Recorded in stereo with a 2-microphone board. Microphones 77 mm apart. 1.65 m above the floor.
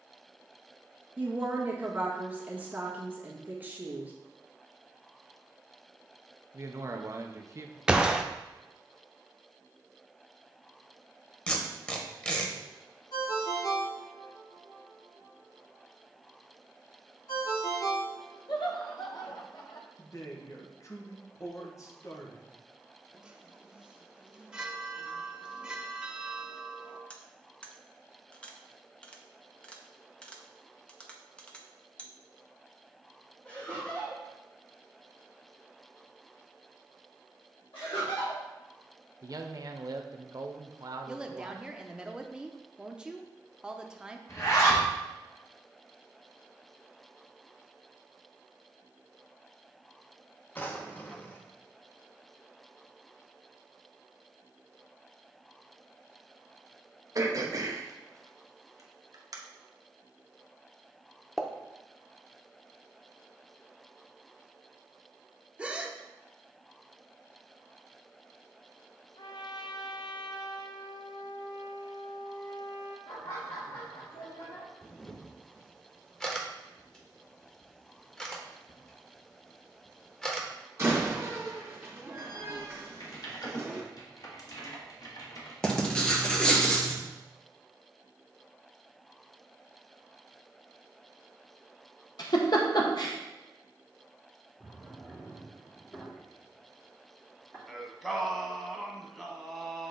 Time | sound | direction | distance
1.2 | a woman speaking | 20° right (ahead or behind) | 1.6 m
6.5 | a man speaking | 40° right (ahead or behind) | 0.8 m
7.9 | a gunshot | 10° right (ahead or behind) | 0.5 m
11.5 | tape being pulled | 15° left (ahead or behind) | 0.9 m
13.1 | a ringtone | 60° left (ahead or behind) | 2 m
18.5 | laughter | 65° left (ahead or behind) | 0.9 m
20.0 | a man speaking | 40° left (ahead or behind) | 1.3 m
23.1 | a chime | 10° right (ahead or behind) | 0.7 m
27.1 | cutlery clinking | 15° left (ahead or behind) | 0.7 m
33.5 | laughter | 15° left (ahead or behind) | 2 m
37.7 | laughter | 80° left | 3 m
39.2 | a man speaking | 50° right (ahead or behind) | 0.7 m
41.1 | a woman speaking | 10° right (ahead or behind) | 0.6 m
44.3 | a zipper | 40° left (ahead or behind) | 1.5 m
50.5 | a drawer | 20° left (ahead or behind) | 0.8 m
57.1 | throat clearing | 45° right (ahead or behind) | 0.9 m
61.4 | a pop | centre (ahead or behind) | 0.7 m
65.6 | a gasp | 15° right (ahead or behind) | 0.7 m
69.2 | a trumpet | 70° left (ahead or behind) | 0.6 m
73.1 | laughter | 85° left | 1.6 m
74.8 | a camera shutter | 10° left (ahead or behind) | 1.0 m
80.8 | a door slam | 30° right (ahead or behind) | 2.5 m
83.0 | typing on a keyboard | 50° left (ahead or behind) | 1.5 m
85.6 | writing | 10° left (ahead or behind) | 1.1 m
92.2 | a giggle | 60° left (ahead or behind) | 1.0 m
94.6 | a drawer | 20° left (ahead or behind) | 2.5 m
97.7 | singing | 5° left (ahead or behind) | 1.0 m